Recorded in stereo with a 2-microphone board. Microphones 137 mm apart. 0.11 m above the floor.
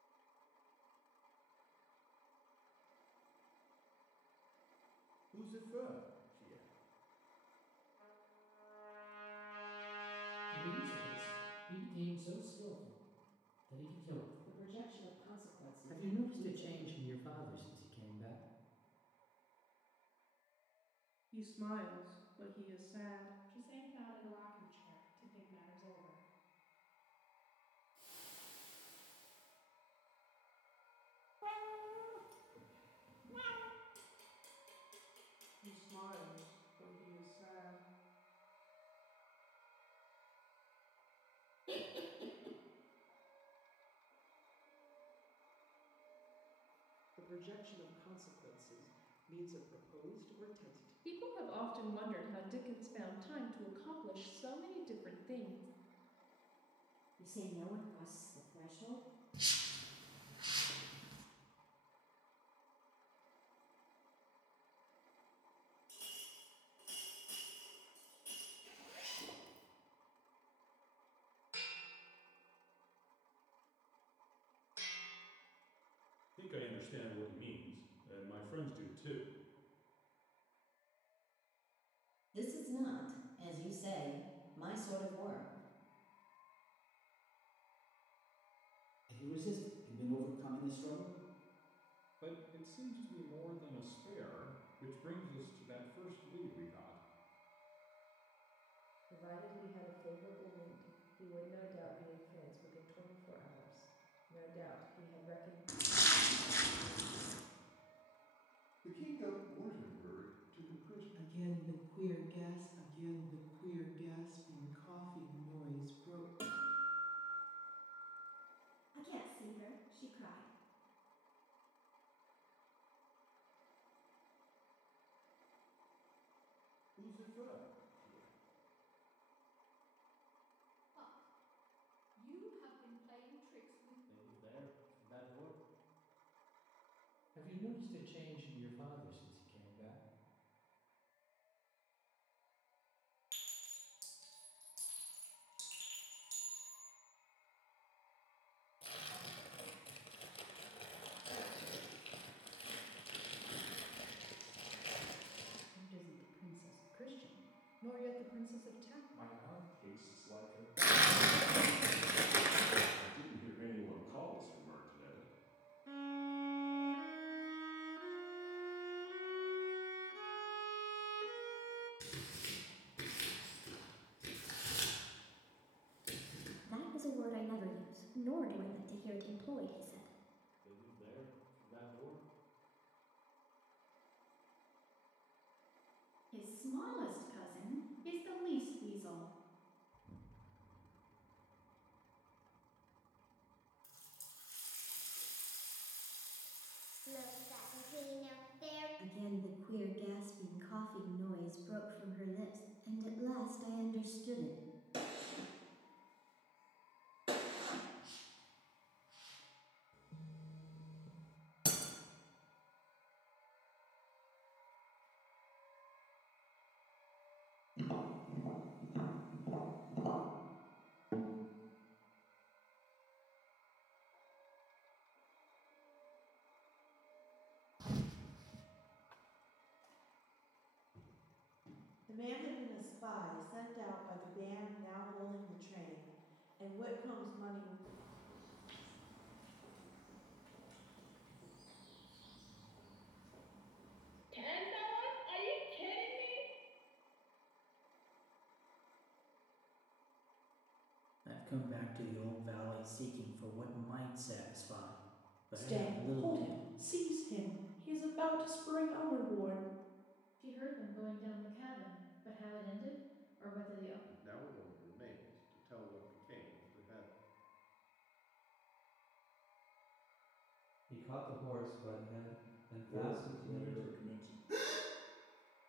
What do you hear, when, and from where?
5.3 s a man speaking: 15° right (ahead or behind), 1.6 m
8.0 s a trumpet: 20° left (ahead or behind), 2.5 m
10.5 s a man speaking: 45° left (ahead or behind), 2.5 m
14.5 s a man speaking: 55° left (ahead or behind), 2.5 m
15.9 s a man speaking: 15° left (ahead or behind), 1.1 m
21.3 s a woman speaking: 15° right (ahead or behind), 1.6 m
23.5 s a woman speaking: 35° left (ahead or behind), 2.0 m
27.9 s frying: 35° left (ahead or behind), 1.3 m
31.4 s a cat meowing: 45° right (ahead or behind), 1.2 m
34.0 s ticking: 60° left (ahead or behind), 3 m
35.6 s a woman speaking: 15° right (ahead or behind), 2.5 m
41.7 s laughter: 40° right (ahead or behind), 1.6 m
47.2 s a man speaking: 25° right (ahead or behind), 1.2 m
51.0 s a woman speaking: 5° right (ahead or behind), 1.4 m
57.2 s a woman speaking: 50° left (ahead or behind), 2.5 m
59.3 s a whoosh: 40° right (ahead or behind), 0.7 m
65.9 s a clink: 20° left (ahead or behind), 2.5 m
68.6 s a zipper: 50° right (ahead or behind), 1.5 m
71.5 s a bell: 20° right (ahead or behind), 1.7 m
76.4 s a man speaking: 25° left (ahead or behind), 1.5 m
82.3 s a woman speaking: 50° right (ahead or behind), 3 m
89.1 s a man speaking: 35° left (ahead or behind), 2 m
92.2 s a man speaking: 15° right (ahead or behind), 1.4 m
99.1 s a woman speaking: 25° left (ahead or behind), 1.2 m
105.7 s a splash: 20° left (ahead or behind), 0.5 m
108.8 s a man speaking: 20° left (ahead or behind), 2 m
111.2 s a woman speaking: 15° right (ahead or behind), 1.7 m
112.8 s a woman speaking: 5° right (ahead or behind), 1.2 m
116.4 s a guitar: 15° right (ahead or behind), 0.9 m
118.9 s a woman speaking: 35° left (ahead or behind), 1.3 m
127.0 s a man speaking: 20° left (ahead or behind), 2 m
130.9 s a woman speaking: 10° right (ahead or behind), 3 m
134.1 s a man speaking: 35° right (ahead or behind), 3 m
137.3 s a man speaking: 10° right (ahead or behind), 2.5 m
143.3 s a clink: 20° right (ahead or behind), 2 m
148.8 s tearing paper: 45° left (ahead or behind), 0.6 m
155.8 s a woman speaking: 10° right (ahead or behind), 1.1 m
159.1 s a man speaking: 25° right (ahead or behind), 2 m
160.8 s tearing paper: 20° right (ahead or behind), 0.8 m
163.0 s a man speaking: 20° right (ahead or behind), 2.5 m
165.9 s a violin: 25° right (ahead or behind), 0.6 m
172.0 s tearing paper: 20° left (ahead or behind), 1.5 m
176.7 s a woman speaking: 20° right (ahead or behind), 1.1 m
180.6 s a man speaking: 10° right (ahead or behind), 2.5 m
186.3 s a woman speaking: 5° left (ahead or behind), 1.5 m
189.9 s an explosion: 5° left (ahead or behind), 0.5 m
193.8 s a running tap: 25° left (ahead or behind), 1.0 m
197.1 s singing: 10° right (ahead or behind), 1.1 m
199.0 s a woman speaking: 20° right (ahead or behind), 1.1 m
204.9 s a gunshot: 40° right (ahead or behind), 0.6 m
208.0 s a whoosh: 30° right (ahead or behind), 2.5 m
209.9 s a phone buzzing: 70° left (ahead or behind), 0.5 m
211.7 s breaking glass: 40° left (ahead or behind), 0.8 m
217.8 s tapping: 45° left (ahead or behind), 1.5 m
221.1 s a guitar: 20° right (ahead or behind), 0.7 m
227.8 s a thud: 30° right (ahead or behind), 0.6 m
229.1 s footsteps: 10° left (ahead or behind), 0.6 m; by 231.9 s 25° left (ahead or behind), 3 m
232.1 s a woman speaking: 35° right (ahead or behind), 2.5 m
237.8 s a bird: 30° right (ahead or behind), 2.5 m
244.3 s a shout: 40° right (ahead or behind), 1.8 m
251.2 s a man speaking: 25° right (ahead or behind), 1.3 m
255.6 s a woman speaking: 10° right (ahead or behind), 2.5 m
260.4 s a woman speaking: 20° left (ahead or behind), 1.9 m
264.1 s a man speaking: 10° right (ahead or behind), 1.4 m
270.9 s a man speaking: 35° left (ahead or behind), 2.5 m
272.9 s a man speaking: 20° left (ahead or behind), 1.2 m
274.5 s a gasp: 55° right (ahead or behind), 1.6 m